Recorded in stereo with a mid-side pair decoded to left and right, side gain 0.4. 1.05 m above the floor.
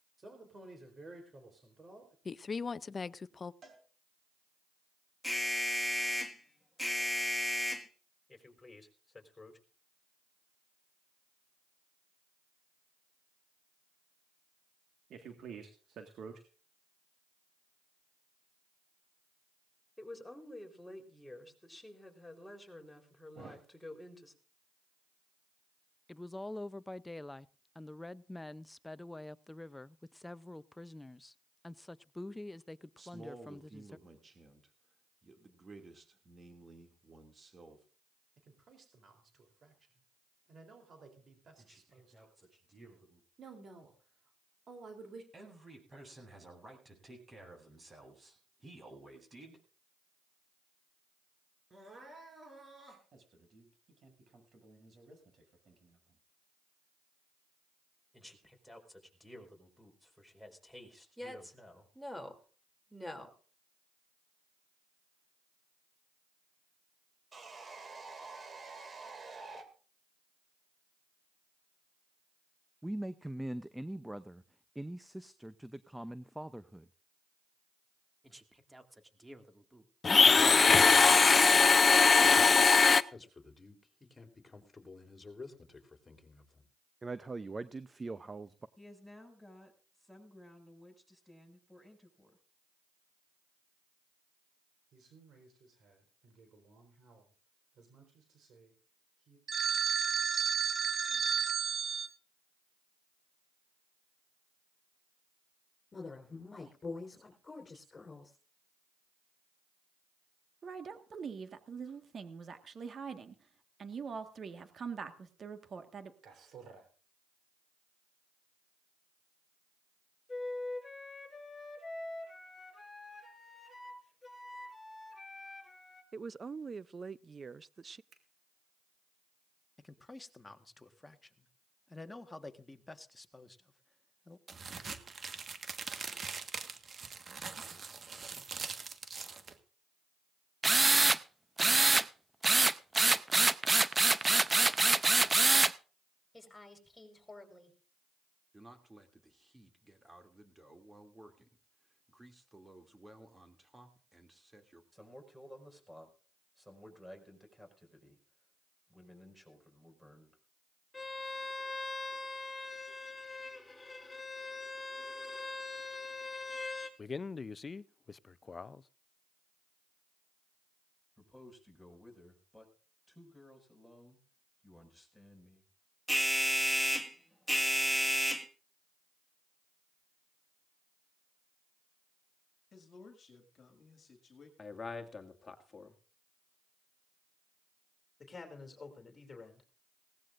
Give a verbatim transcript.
Some of the ponies are very troublesome, but I'll... Beat three whites of eggs with pulp. If you please, said Scrooge. If you please, said Scrooge. It was only of late years that she had had leisure enough in her life to go into... It was all over by daylight, and the red men sped away up the river with several prisoners, and such booty as they could plunder Small from the desert. My chant, yet the greatest, namely oneself. I can price the mounts to a fraction, and I know how they can be best disposed out such dear little... No, no. Oh, I would wish... Every person has a right to take care of themselves. He always did. As for the Duke, he can't be comfortable in his arithmetic for thinking of them. And she picked out such dear little boots, for she has taste, Yet, you don't know. No, no. We may commend any brother, any sister to the common fatherhood. And she picked out such dear little boots. As for the Duke, he can't be comfortable in his arithmetic for thinking of them. And I tell you, I did feel Howl's... He has now got some ground on which to stand for intercourse. He soon raised his head and gave a long howl, as much as to say he... Mother of Mike, boys, what gorgeous girls. For I don't believe that the little thing was actually hiding, and you all three have come back with the report that it... Casura. It was only of late years that she... I can price the mountains to a fraction, and I know how they can be best disposed of. It'll... His eyes paved horribly. Do not let the heat get out of the dough while working. Grease the loaves well on top and set your... Some were killed on the spot. Some were dragged into captivity. Women and children were burned. Wigan, do you see? Whispered Quarles. Proposed to go with her, but two girls alone, you understand me. His lordship got me a situation. I arrived on the platform. The cabin is open at either end.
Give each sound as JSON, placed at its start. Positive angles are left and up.
{"t": 0.2, "sound": "a man speaking", "azimuth_deg": -30, "distance_m": 3.5}
{"t": 2.2, "sound": "a woman speaking", "azimuth_deg": 40, "distance_m": 0.6}
{"t": 3.6, "sound": "a cowbell", "azimuth_deg": -50, "distance_m": 4.0}
{"t": 5.2, "sound": "an alarm", "azimuth_deg": 10, "distance_m": 1.8}
{"t": 8.3, "sound": "a man speaking", "azimuth_deg": 20, "distance_m": 4.5}
{"t": 15.1, "sound": "a man speaking", "azimuth_deg": -70, "distance_m": 1.7}
{"t": 20.0, "sound": "a woman speaking", "azimuth_deg": 10, "distance_m": 4.0}
{"t": 23.4, "sound": "a thud", "azimuth_deg": -50, "distance_m": 3.0}
{"t": 26.1, "sound": "a woman speaking", "azimuth_deg": 15, "distance_m": 0.6}
{"t": 33.0, "sound": "a man speaking", "azimuth_deg": -35, "distance_m": 2.5}
{"t": 38.4, "sound": "a man speaking", "azimuth_deg": -50, "distance_m": 3.5}
{"t": 41.6, "sound": "a man speaking", "azimuth_deg": -30, "distance_m": 7.0}
{"t": 43.4, "sound": "a woman speaking", "azimuth_deg": -50, "distance_m": 3.5}
{"t": 45.3, "sound": "a man speaking", "azimuth_deg": -30, "distance_m": 8.0}
{"t": 51.7, "sound": "crying", "azimuth_deg": -35, "distance_m": 5.5}
{"t": 53.1, "sound": "a man speaking", "azimuth_deg": -50, "distance_m": 7.0}
{"t": 58.1, "sound": "a man speaking", "azimuth_deg": 5, "distance_m": 5.0}
{"t": 61.2, "sound": "a woman speaking", "azimuth_deg": 0, "distance_m": 3.0}
{"t": 67.3, "sound": "sawing", "azimuth_deg": -40, "distance_m": 2.5}
{"t": 72.8, "sound": "a man speaking", "azimuth_deg": -5, "distance_m": 0.6}
{"t": 78.2, "sound": "a man speaking", "azimuth_deg": -15, "distance_m": 2.0}
{"t": 80.0, "sound": "a blender", "azimuth_deg": 40, "distance_m": 0.6}
{"t": 83.1, "sound": "a man speaking", "azimuth_deg": 25, "distance_m": 3.5}
{"t": 87.0, "sound": "a man speaking", "azimuth_deg": -25, "distance_m": 0.6}
{"t": 88.8, "sound": "a woman speaking", "azimuth_deg": -5, "distance_m": 6.5}
{"t": 94.9, "sound": "a man speaking", "azimuth_deg": -60, "distance_m": 4.0}
{"t": 99.5, "sound": "a phone ringing", "azimuth_deg": -45, "distance_m": 1.2}
{"t": 105.9, "sound": "a woman speaking", "azimuth_deg": 35, "distance_m": 4.0}
{"t": 110.6, "sound": "a woman speaking", "azimuth_deg": -50, "distance_m": 1.6}
{"t": 116.2, "sound": "a man speaking", "azimuth_deg": -65, "distance_m": 4.0}
{"t": 120.3, "sound": "a flute", "azimuth_deg": 15, "distance_m": 6.5}
{"t": 126.1, "sound": "a woman speaking", "azimuth_deg": -35, "distance_m": 0.6}
{"t": 128.1, "sound": "a finger snap", "azimuth_deg": -60, "distance_m": 2.5}
{"t": 129.8, "sound": "a man speaking", "azimuth_deg": 20, "distance_m": 1.5}
{"t": 134.5, "sound": "a crack", "azimuth_deg": -45, "distance_m": 1.5}
{"t": 140.6, "sound": "a drill", "azimuth_deg": -20, "distance_m": 0.6}
{"t": 146.3, "sound": "a woman speaking", "azimuth_deg": 15, "distance_m": 5.0}
{"t": 148.5, "sound": "a man speaking", "azimuth_deg": -15, "distance_m": 2.5}
{"t": 154.9, "sound": "a man speaking", "azimuth_deg": -5, "distance_m": 5.5}
{"t": 160.9, "sound": "a violin", "azimuth_deg": 25, "distance_m": 4.5}
{"t": 167.0, "sound": "a man speaking", "azimuth_deg": 40, "distance_m": 0.6}
{"t": 171.2, "sound": "a man speaking", "azimuth_deg": 5, "distance_m": 6.0}
{"t": 176.1, "sound": "an alarm", "azimuth_deg": 0, "distance_m": 1.7}
{"t": 182.7, "sound": "a man speaking", "azimuth_deg": 55, "distance_m": 2.0}
{"t": 184.6, "sound": "a man speaking", "azimuth_deg": 35, "distance_m": 2.0}
{"t": 188.2, "sound": "a man speaking", "azimuth_deg": 35, "distance_m": 3.0}